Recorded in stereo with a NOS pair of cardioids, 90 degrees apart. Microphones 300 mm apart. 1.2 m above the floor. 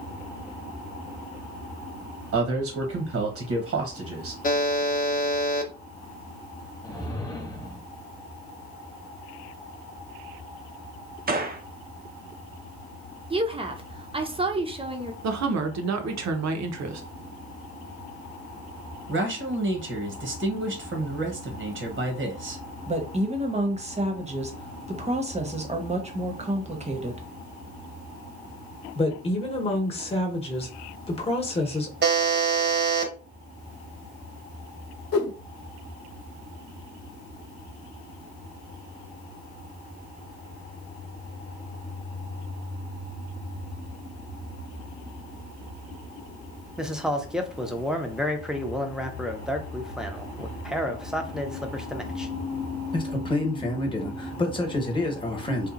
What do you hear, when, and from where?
2.3 s a man speaking: 55° right, 1.0 m
4.4 s a buzzer: 30° left, 0.8 m
6.8 s a whoosh: 15° left, 1.3 m
11.3 s a gunshot: 30° right, 0.6 m
13.3 s a woman speaking: 20° right, 0.7 m
15.2 s a woman speaking: 65° right, 0.8 m
19.1 s a man speaking: 40° right, 0.9 m
22.9 s a woman speaking: 20° right, 0.9 m
28.9 s a woman speaking: 20° left, 1.0 m
32.0 s a buzzer: 35° right, 0.9 m
35.1 s a whoosh: 55° left, 0.9 m
46.8 s a man speaking: straight ahead, 0.7 m
52.9 s a man speaking: 15° left, 1.2 m